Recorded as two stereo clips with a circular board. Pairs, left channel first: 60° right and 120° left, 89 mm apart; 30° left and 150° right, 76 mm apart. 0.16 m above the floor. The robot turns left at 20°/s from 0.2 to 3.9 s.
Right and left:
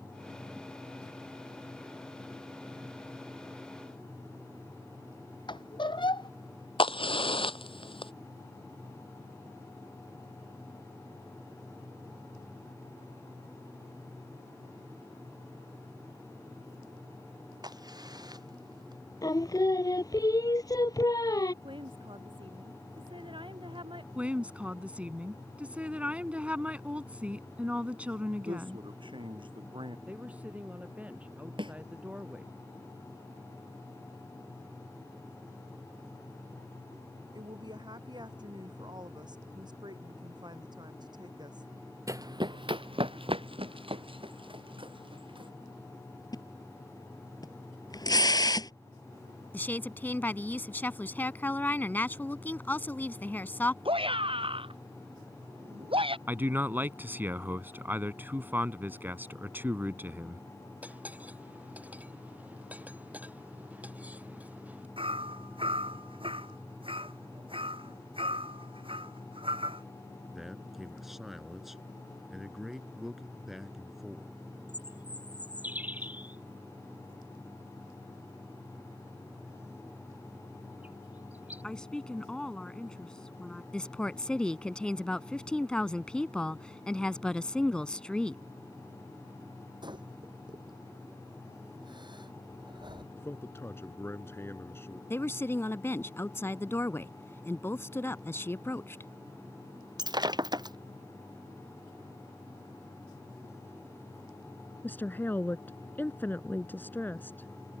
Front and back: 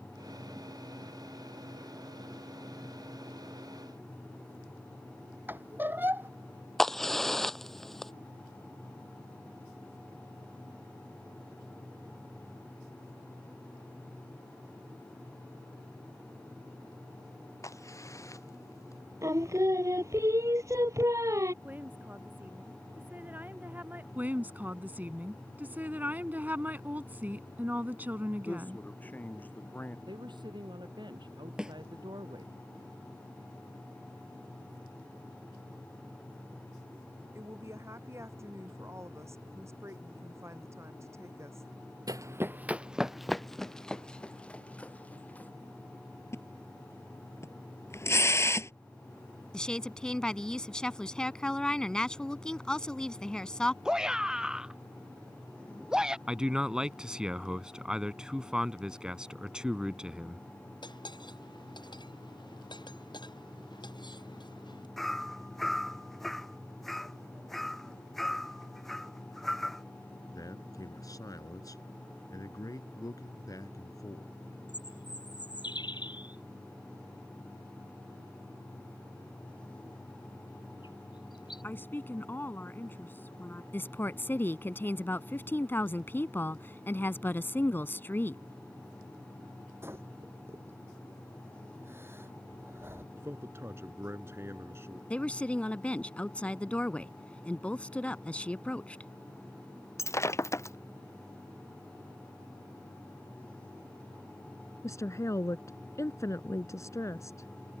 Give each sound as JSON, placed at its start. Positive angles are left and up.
{"t": 5.5, "sound": "a squeak", "azimuth_deg": -85}
{"t": 6.8, "sound": "a crack", "azimuth_deg": -55}
{"t": 17.6, "sound": "a crack", "azimuth_deg": 80}
{"t": 19.2, "sound": "singing", "azimuth_deg": -105}
{"t": 21.6, "sound": "a woman speaking", "azimuth_deg": 140}
{"t": 24.1, "sound": "a woman speaking", "azimuth_deg": 175}
{"t": 28.4, "sound": "a man speaking", "azimuth_deg": 95}
{"t": 30.1, "sound": "a woman speaking", "azimuth_deg": -165}
{"t": 31.6, "sound": "a snare drum", "azimuth_deg": 130}
{"t": 37.3, "sound": "a woman speaking", "azimuth_deg": 155}
{"t": 42.1, "sound": "running footsteps", "azimuth_deg": 175}
{"t": 46.3, "sound": "a splash", "azimuth_deg": -20}
{"t": 49.5, "sound": "a woman speaking", "azimuth_deg": -35}
{"t": 53.9, "sound": "a shout", "azimuth_deg": 130}
{"t": 56.3, "sound": "a man speaking", "azimuth_deg": 145}
{"t": 60.8, "sound": "cutlery clinking", "azimuth_deg": 45}
{"t": 65.0, "sound": "hammering", "azimuth_deg": 115}
{"t": 70.3, "sound": "a man speaking", "azimuth_deg": 35}
{"t": 74.7, "sound": "a bird", "azimuth_deg": 50}
{"t": 81.6, "sound": "a woman speaking", "azimuth_deg": 10}
{"t": 83.7, "sound": "a woman speaking", "azimuth_deg": 10}
{"t": 89.8, "sound": "breathing", "azimuth_deg": 150}
{"t": 93.1, "sound": "a man speaking", "azimuth_deg": -110}
{"t": 95.1, "sound": "a woman speaking", "azimuth_deg": -30}
{"t": 100.0, "sound": "breaking glass", "azimuth_deg": 80}
{"t": 104.8, "sound": "a woman speaking", "azimuth_deg": 0}